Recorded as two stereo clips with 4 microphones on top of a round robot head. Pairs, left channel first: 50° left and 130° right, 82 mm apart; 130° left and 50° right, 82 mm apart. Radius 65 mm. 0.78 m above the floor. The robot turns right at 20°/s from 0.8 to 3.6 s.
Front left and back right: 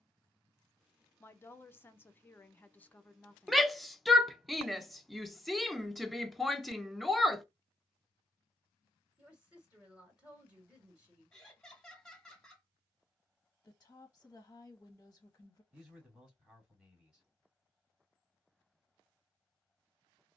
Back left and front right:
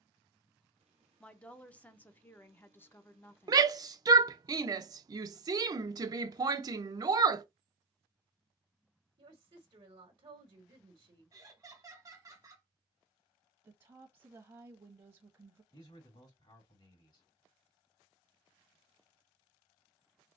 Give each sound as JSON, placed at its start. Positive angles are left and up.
{"t": 1.2, "sound": "a woman speaking", "azimuth_deg": 65, "distance_m": 0.6}
{"t": 3.5, "sound": "a shout", "azimuth_deg": -40, "distance_m": 0.5}
{"t": 9.2, "sound": "a woman speaking", "azimuth_deg": -50, "distance_m": 1.2}
{"t": 11.3, "sound": "laughter", "azimuth_deg": -25, "distance_m": 1.4}
{"t": 13.6, "sound": "a woman speaking", "azimuth_deg": -5, "distance_m": 0.8}
{"t": 15.7, "sound": "a man speaking", "azimuth_deg": 150, "distance_m": 2.5}